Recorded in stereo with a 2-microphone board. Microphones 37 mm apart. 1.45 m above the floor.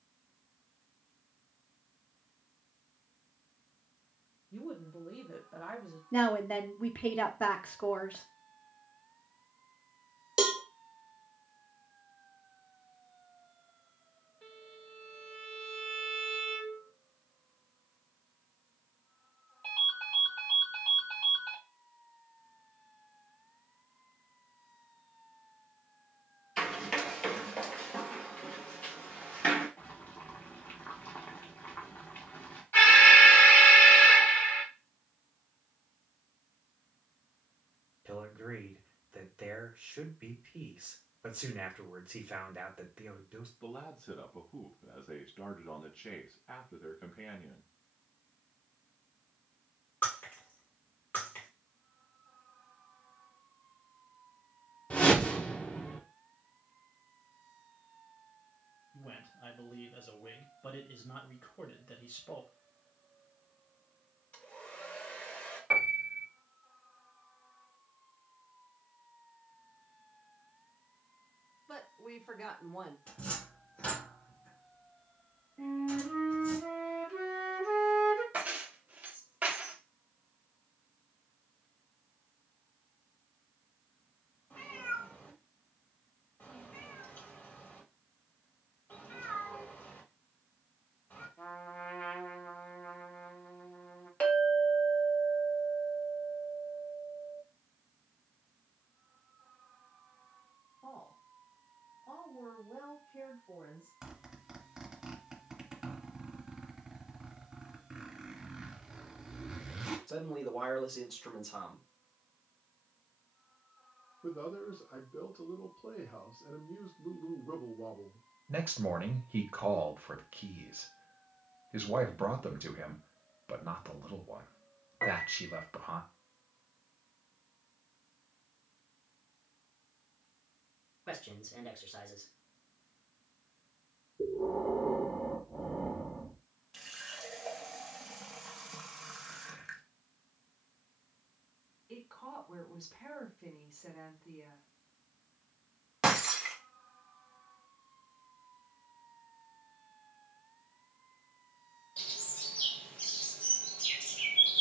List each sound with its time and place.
4.5 s a woman speaking: 50° left (ahead or behind), 0.7 m; by 6.0 s 25° right (ahead or behind), 0.8 m
6.1 s a woman speaking: 40° left (ahead or behind), 0.6 m
10.4 s a cowbell: 20° right (ahead or behind), 0.8 m
14.4 s a violin: 30° left (ahead or behind), 1.3 m
19.6 s a ringtone: 40° left (ahead or behind), 1.0 m
26.6 s running footsteps: 10° left (ahead or behind), 1.6 m; by 29.7 s 45° left (ahead or behind), 2.0 m
29.8 s boiling: 55° left (ahead or behind), 0.8 m
32.7 s an alarm: 75° left (ahead or behind), 1.8 m
38.0 s a man speaking: 35° right (ahead or behind), 1.4 m
43.6 s a man speaking: 25° left (ahead or behind), 1.3 m
50.0 s breaking glass: 70° left (ahead or behind), 2 m
54.9 s a whoosh: 40° left (ahead or behind), 0.7 m
58.9 s a man speaking: 60° left (ahead or behind), 1.1 m
64.3 s a hair dryer: 50° left (ahead or behind), 2.5 m
65.7 s a piano: 25° right (ahead or behind), 0.7 m
71.7 s a woman speaking: 20° left (ahead or behind), 0.8 m
73.1 s a cupboard door: 35° left (ahead or behind), 1.5 m
75.6 s a flute: 5° left (ahead or behind), 1.5 m
78.3 s keys jangling: 45° right (ahead or behind), 0.7 m
84.5 s a cat meowing: 60° left (ahead or behind), 2.5 m
91.4 s a trumpet: 60° left (ahead or behind), 0.9 m
94.2 s a clink: 45° left (ahead or behind), 1.2 m
100.8 s a woman speaking: 75° left (ahead or behind), 1.4 m
104.0 s a zipper: 10° right (ahead or behind), 1.4 m
110.1 s a man speaking: 5° left (ahead or behind), 1.2 m
114.2 s a man speaking: 45° left (ahead or behind), 1.8 m
118.5 s a man speaking: 65° right (ahead or behind), 0.8 m
125.0 s a piano: 60° left (ahead or behind), 0.7 m
131.1 s a man speaking: 40° left (ahead or behind), 2.5 m
134.2 s breathing: 20° left (ahead or behind), 1.7 m
136.7 s a running tap: 5° right (ahead or behind), 0.7 m
141.9 s a woman speaking: centre (ahead or behind), 1.5 m
146.0 s breaking glass: 15° right (ahead or behind), 1.1 m
152.0 s a bird: 40° left (ahead or behind), 2.5 m